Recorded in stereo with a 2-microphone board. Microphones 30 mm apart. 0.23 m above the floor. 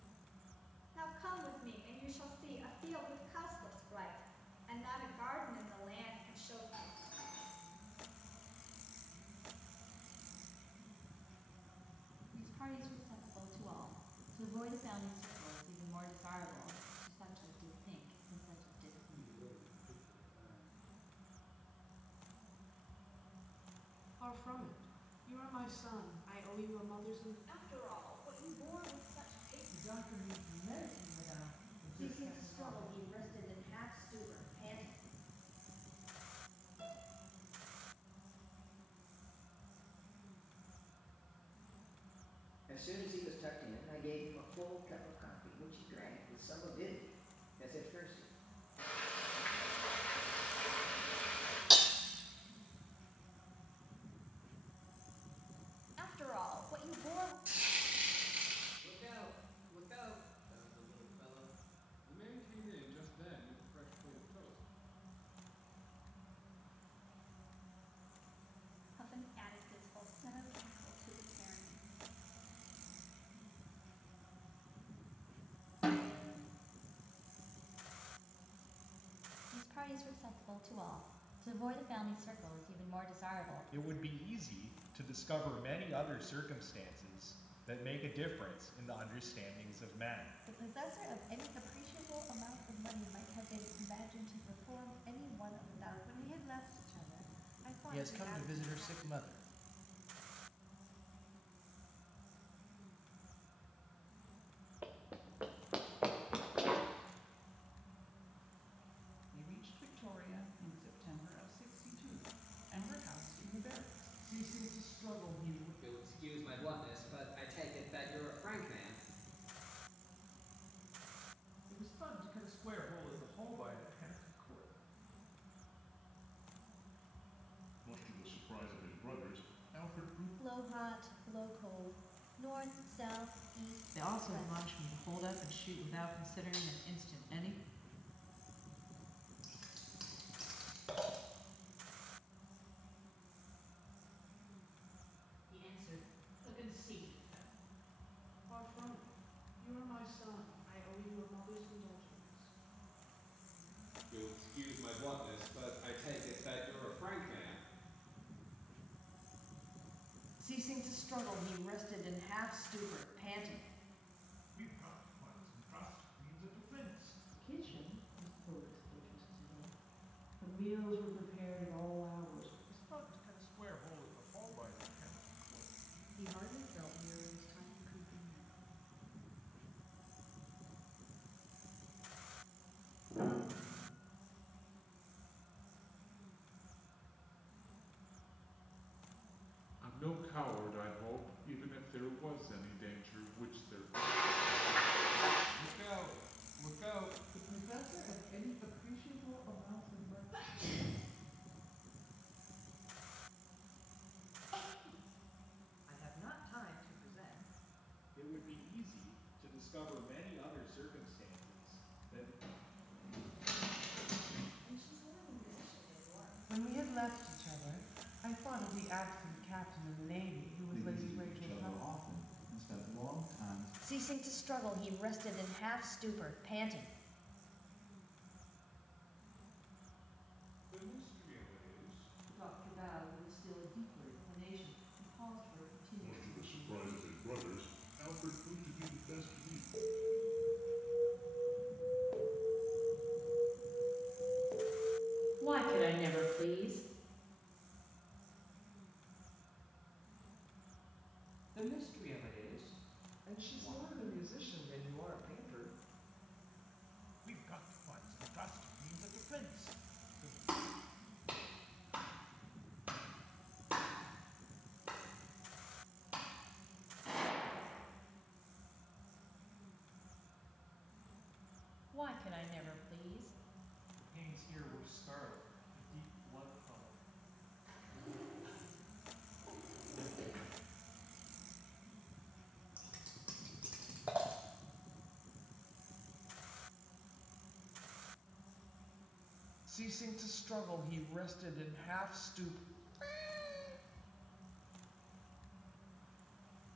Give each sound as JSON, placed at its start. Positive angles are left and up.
{"t": 0.9, "sound": "a woman speaking", "side_deg": -20, "distance_m": 4.0}
{"t": 6.7, "sound": "a doorbell", "side_deg": 50, "distance_m": 5.5}
{"t": 12.3, "sound": "a woman speaking", "side_deg": -50, "distance_m": 2.0}
{"t": 19.1, "sound": "a man speaking", "side_deg": -70, "distance_m": 4.5}
{"t": 24.2, "sound": "a woman speaking", "side_deg": 10, "distance_m": 1.7}
{"t": 27.5, "sound": "a woman speaking", "side_deg": 60, "distance_m": 5.5}
{"t": 29.7, "sound": "a woman speaking", "side_deg": -20, "distance_m": 1.7}
{"t": 31.9, "sound": "a woman speaking", "side_deg": 45, "distance_m": 3.0}
{"t": 36.8, "sound": "a piano", "side_deg": -65, "distance_m": 2.5}
{"t": 42.7, "sound": "a man speaking", "side_deg": 70, "distance_m": 4.0}
{"t": 48.8, "sound": "frying", "side_deg": 85, "distance_m": 4.5}
{"t": 51.7, "sound": "breaking glass", "side_deg": -5, "distance_m": 1.1}
{"t": 56.0, "sound": "a woman speaking", "side_deg": 0, "distance_m": 1.1}
{"t": 57.5, "sound": "frying", "side_deg": -70, "distance_m": 2.0}
{"t": 58.8, "sound": "a man speaking", "side_deg": -50, "distance_m": 4.0}
{"t": 62.1, "sound": "a man speaking", "side_deg": 25, "distance_m": 3.0}
{"t": 69.0, "sound": "a woman speaking", "side_deg": 25, "distance_m": 1.1}
{"t": 75.8, "sound": "a snare drum", "side_deg": 35, "distance_m": 3.0}
{"t": 79.5, "sound": "a woman speaking", "side_deg": -30, "distance_m": 1.3}
{"t": 83.7, "sound": "a man speaking", "side_deg": 10, "distance_m": 1.0}
{"t": 90.5, "sound": "a woman speaking", "side_deg": -20, "distance_m": 1.5}
{"t": 96.1, "sound": "a woman speaking", "side_deg": 30, "distance_m": 1.2}
{"t": 97.9, "sound": "a man speaking", "side_deg": -15, "distance_m": 1.0}
{"t": 104.8, "sound": "running footsteps", "side_deg": -75, "distance_m": 0.9}
{"t": 109.3, "sound": "a woman speaking", "side_deg": 5, "distance_m": 1.2}
{"t": 114.2, "sound": "a woman speaking", "side_deg": 15, "distance_m": 1.6}
{"t": 115.8, "sound": "a man speaking", "side_deg": -20, "distance_m": 4.0}
{"t": 121.7, "sound": "a woman speaking", "side_deg": -10, "distance_m": 1.8}
{"t": 127.8, "sound": "a man speaking", "side_deg": 35, "distance_m": 1.5}
{"t": 130.4, "sound": "a woman speaking", "side_deg": -5, "distance_m": 1.2}
{"t": 133.9, "sound": "a woman speaking", "side_deg": 35, "distance_m": 1.6}
{"t": 136.5, "sound": "breaking glass", "side_deg": 65, "distance_m": 1.8}
{"t": 139.4, "sound": "scissors", "side_deg": -20, "distance_m": 2.5}
{"t": 145.5, "sound": "a man speaking", "side_deg": -30, "distance_m": 6.0}
{"t": 148.5, "sound": "a woman speaking", "side_deg": 15, "distance_m": 5.5}
{"t": 154.1, "sound": "a man speaking", "side_deg": -70, "distance_m": 4.5}
{"t": 160.4, "sound": "a woman speaking", "side_deg": -35, "distance_m": 1.9}
{"t": 164.6, "sound": "a man speaking", "side_deg": -70, "distance_m": 5.5}
{"t": 167.3, "sound": "a woman speaking", "side_deg": 35, "distance_m": 1.7}
{"t": 172.6, "sound": "a woman speaking", "side_deg": 40, "distance_m": 1.2}
{"t": 176.2, "sound": "a woman speaking", "side_deg": -65, "distance_m": 2.5}
{"t": 183.1, "sound": "a piano", "side_deg": -70, "distance_m": 4.5}
{"t": 189.8, "sound": "a man speaking", "side_deg": 60, "distance_m": 2.5}
{"t": 193.9, "sound": "frying", "side_deg": 85, "distance_m": 3.5}
{"t": 195.5, "sound": "a man speaking", "side_deg": 20, "distance_m": 1.5}
{"t": 197.3, "sound": "a woman speaking", "side_deg": 45, "distance_m": 1.7}
{"t": 200.3, "sound": "a sneeze", "side_deg": -55, "distance_m": 6.5}
{"t": 204.5, "sound": "crying", "side_deg": 15, "distance_m": 2.0}
{"t": 205.9, "sound": "a man speaking", "side_deg": 65, "distance_m": 2.0}
{"t": 208.2, "sound": "a man speaking", "side_deg": 55, "distance_m": 3.5}
{"t": 212.4, "sound": "a cupboard door", "side_deg": 25, "distance_m": 3.0}
{"t": 214.6, "sound": "a woman speaking", "side_deg": -65, "distance_m": 5.5}
{"t": 216.5, "sound": "a woman speaking", "side_deg": -15, "distance_m": 1.2}
{"t": 220.7, "sound": "a man speaking", "side_deg": 30, "distance_m": 1.8}
{"t": 223.8, "sound": "a woman speaking", "side_deg": 5, "distance_m": 1.0}
{"t": 230.7, "sound": "a man speaking", "side_deg": -30, "distance_m": 5.5}
{"t": 232.3, "sound": "a woman speaking", "side_deg": -30, "distance_m": 1.9}
{"t": 236.0, "sound": "a man speaking", "side_deg": -65, "distance_m": 4.0}
{"t": 239.7, "sound": "an alarm", "side_deg": 10, "distance_m": 2.0}
{"t": 245.4, "sound": "a woman speaking", "side_deg": 40, "distance_m": 4.0}
{"t": 251.6, "sound": "a man speaking", "side_deg": 0, "distance_m": 1.8}
{"t": 253.3, "sound": "a woman speaking", "side_deg": -60, "distance_m": 3.5}
{"t": 257.2, "sound": "a man speaking", "side_deg": -15, "distance_m": 1.0}
{"t": 260.5, "sound": "a clap", "side_deg": -60, "distance_m": 4.0}
{"t": 267.1, "sound": "a gunshot", "side_deg": 15, "distance_m": 1.8}
{"t": 271.9, "sound": "a woman speaking", "side_deg": 0, "distance_m": 1.0}
{"t": 274.0, "sound": "a man speaking", "side_deg": -70, "distance_m": 4.5}
{"t": 277.6, "sound": "a drawer", "side_deg": -50, "distance_m": 6.0}
{"t": 282.8, "sound": "scissors", "side_deg": -60, "distance_m": 2.5}
{"t": 289.7, "sound": "a woman speaking", "side_deg": 5, "distance_m": 1.1}
{"t": 292.7, "sound": "a cat meowing", "side_deg": 0, "distance_m": 0.9}